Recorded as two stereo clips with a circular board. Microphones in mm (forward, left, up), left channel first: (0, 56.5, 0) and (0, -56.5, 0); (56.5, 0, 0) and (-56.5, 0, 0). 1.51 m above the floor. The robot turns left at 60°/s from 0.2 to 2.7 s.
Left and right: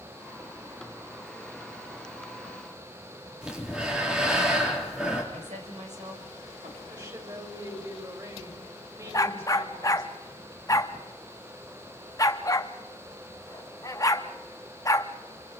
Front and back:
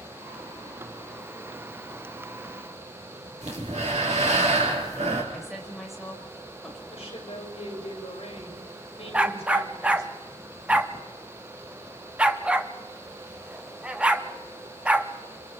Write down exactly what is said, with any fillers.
I said to myself, I should never be able to give a ring.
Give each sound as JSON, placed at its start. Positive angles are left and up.
{"t": 3.4, "sound": "breathing", "azimuth_deg": -170, "distance_m": 4.0}
{"t": 5.3, "sound": "a woman speaking", "azimuth_deg": -90, "distance_m": 6.0}
{"t": 6.9, "sound": "a woman speaking", "azimuth_deg": -35, "distance_m": 6.5}
{"t": 9.1, "sound": "a dog barking", "azimuth_deg": 110, "distance_m": 1.0}